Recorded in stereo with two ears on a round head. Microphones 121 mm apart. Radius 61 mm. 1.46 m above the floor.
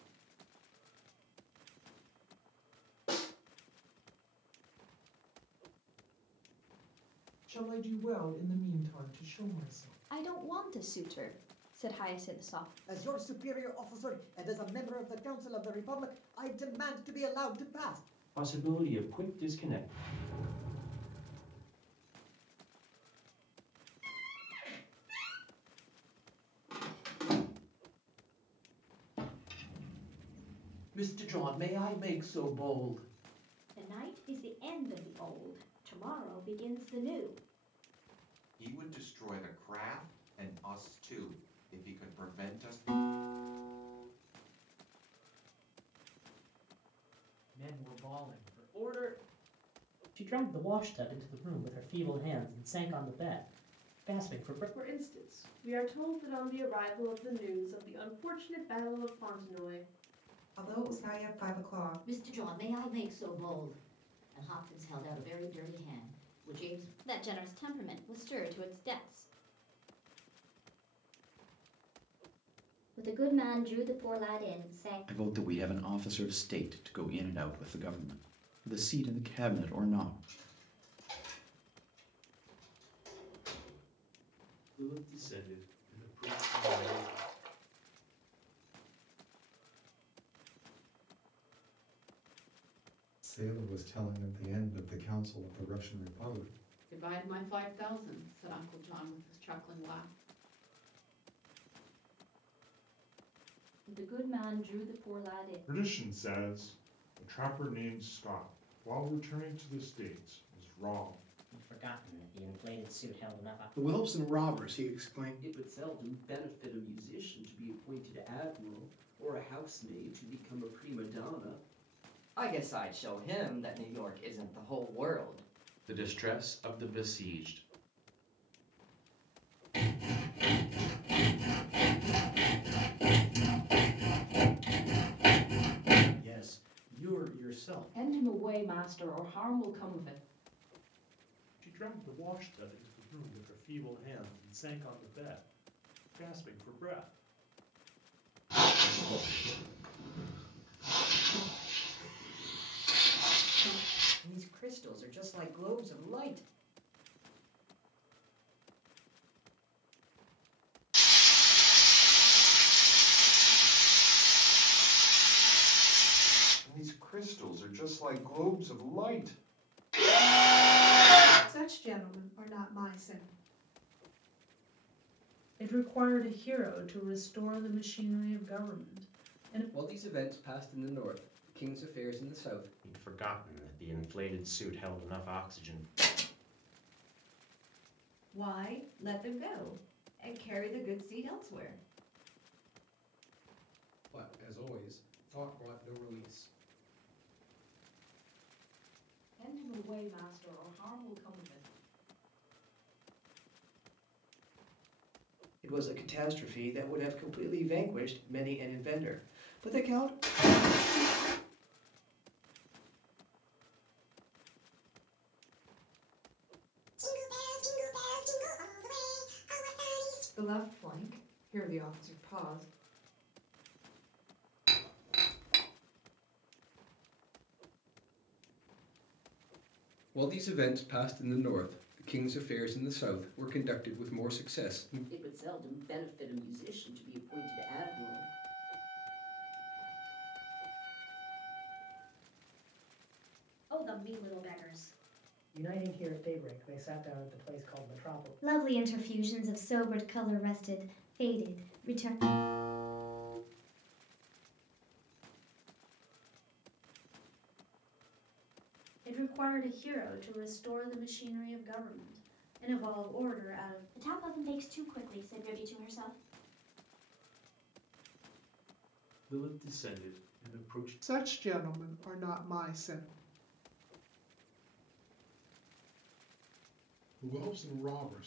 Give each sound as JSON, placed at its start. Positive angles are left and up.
{"t": 3.1, "sound": "a snare drum", "side_deg": 45, "distance_m": 2.5}
{"t": 7.5, "sound": "a woman speaking", "side_deg": 55, "distance_m": 1.9}
{"t": 10.1, "sound": "a woman speaking", "side_deg": 30, "distance_m": 0.5}
{"t": 12.9, "sound": "a man speaking", "side_deg": 25, "distance_m": 0.6}
{"t": 18.4, "sound": "a man speaking", "side_deg": 40, "distance_m": 2.0}
{"t": 19.9, "sound": "a whoosh", "side_deg": 40, "distance_m": 2.5}
{"t": 24.0, "sound": "a squeak", "side_deg": 5, "distance_m": 0.8}
{"t": 29.2, "sound": "a drawer", "side_deg": 35, "distance_m": 0.6}
{"t": 30.9, "sound": "a woman speaking", "side_deg": 20, "distance_m": 1.7}
{"t": 33.8, "sound": "a woman speaking", "side_deg": 0, "distance_m": 0.9}
{"t": 38.6, "sound": "a man speaking", "side_deg": 35, "distance_m": 1.3}
{"t": 42.9, "sound": "a guitar", "side_deg": 45, "distance_m": 2.0}
{"t": 47.5, "sound": "a man speaking", "side_deg": 40, "distance_m": 2.5}
{"t": 50.2, "sound": "a man speaking", "side_deg": -25, "distance_m": 1.2}
{"t": 54.8, "sound": "a woman speaking", "side_deg": 60, "distance_m": 2.0}
{"t": 60.6, "sound": "a woman speaking", "side_deg": 40, "distance_m": 2.0}
{"t": 62.0, "sound": "a woman speaking", "side_deg": 55, "distance_m": 2.5}
{"t": 67.0, "sound": "a woman speaking", "side_deg": 35, "distance_m": 0.6}
{"t": 73.0, "sound": "a woman speaking", "side_deg": -70, "distance_m": 0.5}
{"t": 75.1, "sound": "a man speaking", "side_deg": -5, "distance_m": 0.5}
{"t": 80.2, "sound": "a dropped coin", "side_deg": 30, "distance_m": 2.0}
{"t": 84.8, "sound": "a man speaking", "side_deg": 75, "distance_m": 1.2}
{"t": 86.2, "sound": "a splash", "side_deg": -25, "distance_m": 0.5}
{"t": 93.2, "sound": "a man speaking", "side_deg": 50, "distance_m": 2.5}
{"t": 96.9, "sound": "a woman speaking", "side_deg": 70, "distance_m": 1.2}
{"t": 103.9, "sound": "a woman speaking", "side_deg": -20, "distance_m": 0.7}
{"t": 105.7, "sound": "a man speaking", "side_deg": 40, "distance_m": 0.7}
{"t": 111.5, "sound": "a man speaking", "side_deg": 50, "distance_m": 1.4}
{"t": 113.8, "sound": "a man speaking", "side_deg": -5, "distance_m": 0.9}
{"t": 115.4, "sound": "a woman speaking", "side_deg": 20, "distance_m": 2.0}
{"t": 122.4, "sound": "a woman speaking", "side_deg": 10, "distance_m": 0.8}
{"t": 125.9, "sound": "a man speaking", "side_deg": -75, "distance_m": 0.7}
{"t": 129.7, "sound": "sawing", "side_deg": 50, "distance_m": 2.0}
{"t": 136.2, "sound": "a man speaking", "side_deg": 35, "distance_m": 2.0}
{"t": 137.9, "sound": "a woman speaking", "side_deg": 40, "distance_m": 2.5}
{"t": 141.6, "sound": "a man speaking", "side_deg": 85, "distance_m": 0.9}
{"t": 148.5, "sound": "breathing", "side_deg": 30, "distance_m": 2.0}
{"t": 154.2, "sound": "a man speaking", "side_deg": -45, "distance_m": 0.7}
{"t": 160.9, "sound": "frying", "side_deg": 40, "distance_m": 1.6}
{"t": 166.7, "sound": "a man speaking", "side_deg": 20, "distance_m": 1.8}
{"t": 169.9, "sound": "a drill", "side_deg": 35, "distance_m": 1.1}
{"t": 171.5, "sound": "a woman speaking", "side_deg": 35, "distance_m": 1.8}
{"t": 175.6, "sound": "a woman speaking", "side_deg": 5, "distance_m": 2.5}
{"t": 179.7, "sound": "a man speaking", "side_deg": 25, "distance_m": 0.9}
{"t": 182.8, "sound": "a man speaking", "side_deg": 5, "distance_m": 0.9}
{"t": 186.0, "sound": "scissors", "side_deg": 25, "distance_m": 0.7}
{"t": 188.3, "sound": "a woman speaking", "side_deg": 70, "distance_m": 1.7}
{"t": 194.1, "sound": "a man speaking", "side_deg": 70, "distance_m": 1.5}
{"t": 199.4, "sound": "a woman speaking", "side_deg": 45, "distance_m": 1.3}
{"t": 205.6, "sound": "a man speaking", "side_deg": -45, "distance_m": 0.8}
{"t": 210.2, "sound": "a splash", "side_deg": 30, "distance_m": 2.0}
{"t": 217.0, "sound": "singing", "side_deg": 10, "distance_m": 0.9}
{"t": 220.4, "sound": "a woman speaking", "side_deg": 25, "distance_m": 1.1}
{"t": 224.7, "sound": "breaking glass", "side_deg": -20, "distance_m": 0.5}
{"t": 230.2, "sound": "a man speaking", "side_deg": 75, "distance_m": 0.7}
{"t": 235.1, "sound": "a woman speaking", "side_deg": -20, "distance_m": 1.0}
{"t": 237.3, "sound": "a trumpet", "side_deg": 40, "distance_m": 1.9}
{"t": 243.7, "sound": "a woman speaking", "side_deg": 80, "distance_m": 1.2}
{"t": 245.5, "sound": "a man speaking", "side_deg": 25, "distance_m": 1.4}
{"t": 248.4, "sound": "a woman speaking", "side_deg": 50, "distance_m": 0.7}
{"t": 252.2, "sound": "a guitar", "side_deg": 40, "distance_m": 2.5}
{"t": 259.1, "sound": "a woman speaking", "side_deg": 65, "distance_m": 1.4}
{"t": 263.9, "sound": "a woman speaking", "side_deg": 40, "distance_m": 2.5}
{"t": 269.3, "sound": "a man speaking", "side_deg": 15, "distance_m": 1.2}
{"t": 271.0, "sound": "a woman speaking", "side_deg": -25, "distance_m": 0.5}
{"t": 277.2, "sound": "a man speaking", "side_deg": 5, "distance_m": 2.0}